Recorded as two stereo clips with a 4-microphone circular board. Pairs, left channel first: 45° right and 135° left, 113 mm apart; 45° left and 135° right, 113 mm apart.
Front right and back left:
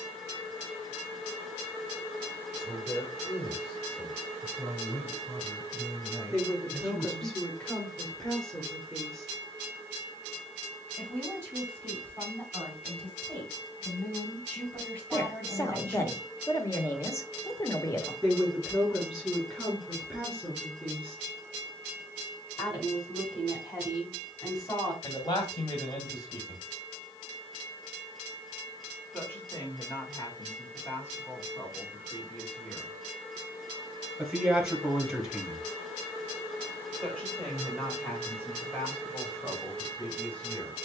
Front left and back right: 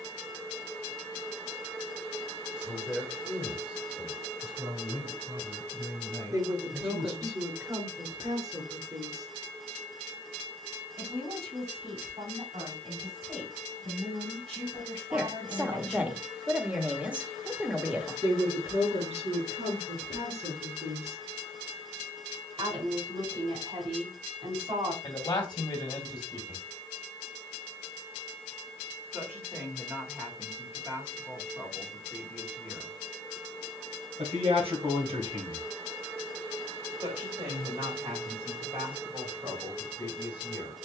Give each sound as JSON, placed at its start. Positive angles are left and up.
{"t": 2.6, "sound": "a man speaking", "azimuth_deg": -60, "distance_m": 1.8}
{"t": 4.4, "sound": "a man speaking", "azimuth_deg": -105, "distance_m": 3.5}
{"t": 6.3, "sound": "a woman speaking", "azimuth_deg": -125, "distance_m": 1.1}
{"t": 11.0, "sound": "a woman speaking", "azimuth_deg": -120, "distance_m": 3.0}
{"t": 15.1, "sound": "a woman speaking", "azimuth_deg": -70, "distance_m": 0.8}
{"t": 18.2, "sound": "a woman speaking", "azimuth_deg": -135, "distance_m": 3.0}
{"t": 22.6, "sound": "a woman speaking", "azimuth_deg": -100, "distance_m": 2.0}
{"t": 25.0, "sound": "a man speaking", "azimuth_deg": 5, "distance_m": 1.7}
{"t": 29.1, "sound": "a woman speaking", "azimuth_deg": -90, "distance_m": 1.3}
{"t": 34.2, "sound": "a man speaking", "azimuth_deg": -140, "distance_m": 2.5}
{"t": 37.0, "sound": "a woman speaking", "azimuth_deg": -125, "distance_m": 1.9}